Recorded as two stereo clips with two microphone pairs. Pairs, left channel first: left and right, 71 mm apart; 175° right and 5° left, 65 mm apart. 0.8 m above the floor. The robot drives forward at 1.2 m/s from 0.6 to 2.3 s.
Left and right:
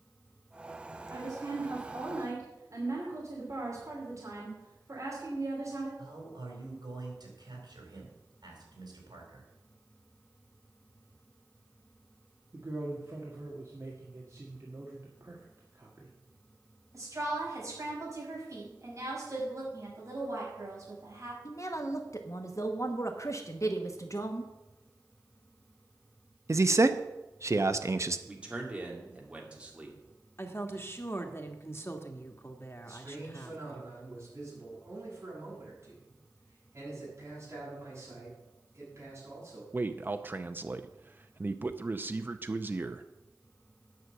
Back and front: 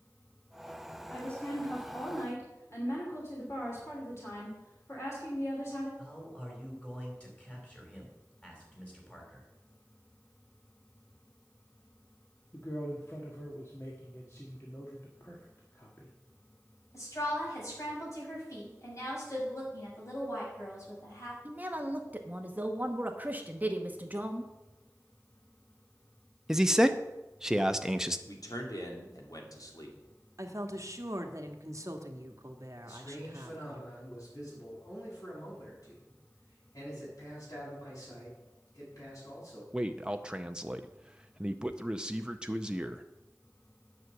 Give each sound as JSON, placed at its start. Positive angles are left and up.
{"t": 1.1, "sound": "a woman speaking", "azimuth_deg": -100, "distance_m": 2.0}
{"t": 6.0, "sound": "a man speaking", "azimuth_deg": -105, "distance_m": 4.0}
{"t": 12.5, "sound": "a man speaking", "azimuth_deg": -130, "distance_m": 1.7}
{"t": 16.9, "sound": "a woman speaking", "azimuth_deg": -135, "distance_m": 5.5}
{"t": 21.4, "sound": "a woman speaking", "azimuth_deg": 65, "distance_m": 1.0}
{"t": 26.5, "sound": "a man speaking", "azimuth_deg": -75, "distance_m": 0.6}
{"t": 28.3, "sound": "a man speaking", "azimuth_deg": -165, "distance_m": 2.5}
{"t": 30.4, "sound": "a woman speaking", "azimuth_deg": 35, "distance_m": 1.4}
{"t": 32.8, "sound": "a man speaking", "azimuth_deg": -140, "distance_m": 7.0}
{"t": 39.7, "sound": "a man speaking", "azimuth_deg": -65, "distance_m": 0.5}